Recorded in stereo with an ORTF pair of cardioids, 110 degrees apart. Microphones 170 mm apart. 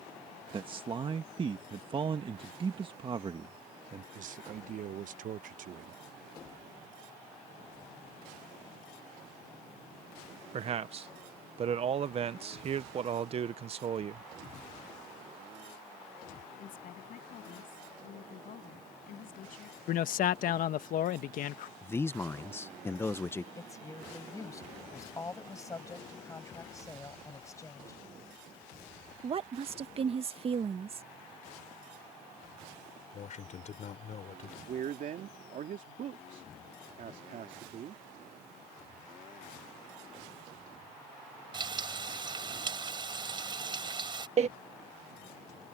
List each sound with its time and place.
0.5 s a man speaking: 30° right
4.2 s a man speaking: 55° right
10.5 s a man speaking: 40° right
16.6 s a woman speaking: 60° left
19.9 s a man speaking: 60° left
21.8 s a man speaking: 15° left
23.6 s a woman speaking: 20° left
29.2 s a woman speaking: 35° right
33.1 s a man speaking: 50° left
34.7 s a man speaking: 55° right
41.5 s frying: 30° right
44.4 s a door slam: 45° right